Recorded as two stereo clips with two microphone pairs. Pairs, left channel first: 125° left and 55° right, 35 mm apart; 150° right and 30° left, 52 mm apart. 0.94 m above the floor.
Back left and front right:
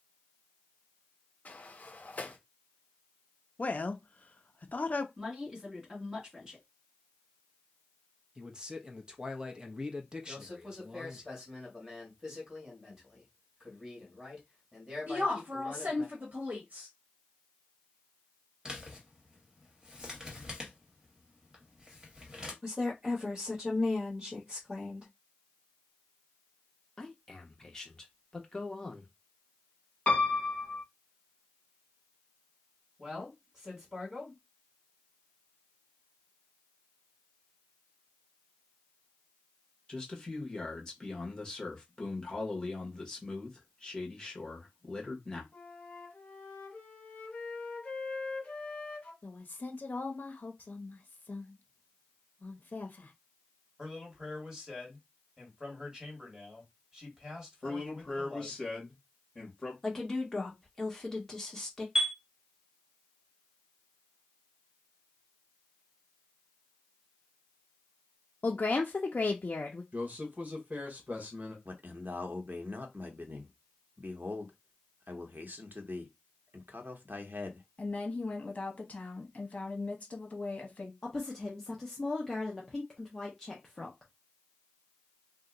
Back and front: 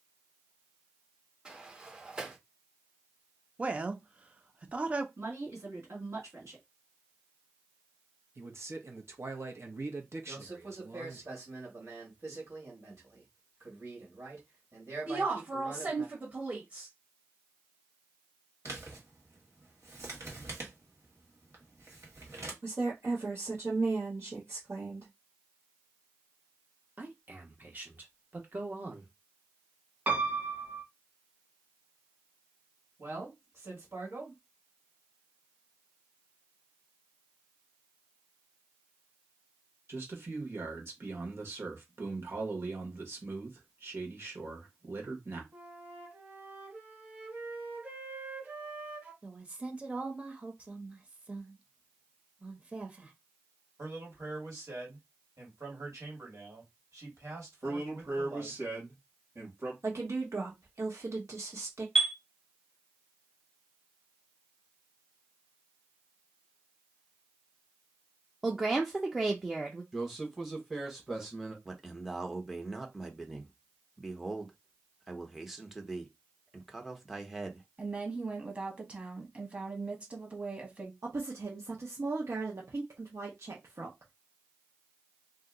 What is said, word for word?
Well, I thought I... Money is the root of much friendship. He would sit in the twilight and read a dictionary. Joseph was a fair as... specimen of a man physically and mentally. Could read and write, and thereby... Be off, or I'll send for the police. Was there ever such a man? She exclaimed. I am patient, but go on. Well, said Spargo. Just a few yards beyond the surf boomed hollowly on the smooth, shady shore, littered now. So I centered all my hopes on my son, on Fairfax. Her little prayer was said, and from her chamber now, she passed Her little prayer was said, and from... Like a dewdrop, ill-fitted to sustain... Well, Graham for the greybeard. Joseph was a fair specimen. But an thou obey not my bidding, behold, I will hasten to thee, and cut off thy head. And then he went without the town, and found in midst of the way a fig. Opposite him sat a small girl in a pink and white checked frock.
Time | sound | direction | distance
1.4 | a sliding door | 100° left | 0.7 m
3.6 | a woman speaking | 95° left | 0.6 m
5.2 | a woman speaking | 15° left | 2 m
8.3 | a man speaking | 10° left | 0.8 m
10.3 | a man speaking | 25° left | 2 m
15.1 | a woman speaking | 25° right | 1.2 m
18.6 | a man speaking | 15° left | 1.7 m
22.6 | a woman speaking | 15° left | 1.5 m
27.0 | a man speaking | 60° left | 1.0 m
30.1 | a piano | 75° left | 1.4 m
33.0 | a man speaking | 15° left | 2.0 m
39.9 | a man speaking | 60° left | 1.3 m
45.5 | a flute | 85° left | 1.3 m
49.2 | a woman speaking | 95° left | 0.8 m
53.8 | a man speaking | 20° left | 1.9 m
57.6 | a man speaking | 60° left | 1.5 m
59.8 | a woman speaking | 50° left | 1.2 m
62.0 | a chime | 90° right | 0.5 m
68.4 | a woman speaking | 110° left | 0.5 m
69.9 | a man speaking | 50° right | 1.4 m
71.7 | a man speaking | 55° right | 0.8 m
77.8 | a woman speaking | 90° left | 1.2 m
81.0 | a woman speaking | 45° left | 0.8 m